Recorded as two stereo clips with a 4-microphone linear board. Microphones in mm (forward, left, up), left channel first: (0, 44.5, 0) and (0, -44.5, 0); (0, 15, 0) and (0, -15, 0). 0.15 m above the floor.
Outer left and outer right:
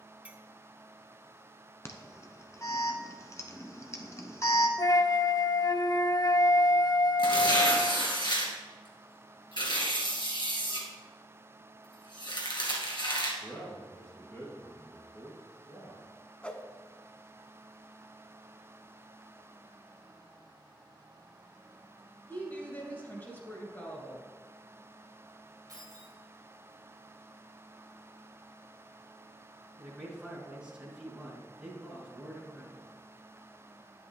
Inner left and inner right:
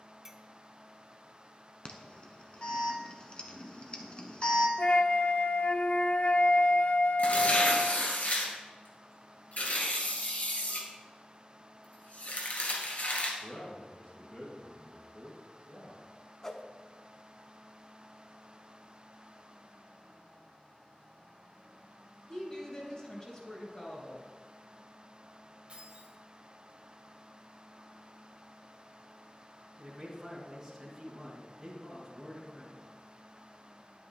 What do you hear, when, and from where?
0.2 s a clink: 15° right (ahead or behind), 0.6 m
1.9 s an alarm: 35° left (ahead or behind), 0.9 m
4.8 s a flute: 50° left (ahead or behind), 0.5 m
7.2 s tearing paper: 60° left (ahead or behind), 2.5 m
13.4 s a man speaking: 30° left (ahead or behind), 3.5 m
16.4 s a whoosh: 10° left (ahead or behind), 0.6 m
22.3 s a woman speaking: 25° left (ahead or behind), 2.5 m
25.7 s keys jangling: 40° right (ahead or behind), 3 m
29.8 s a man speaking: 10° right (ahead or behind), 2 m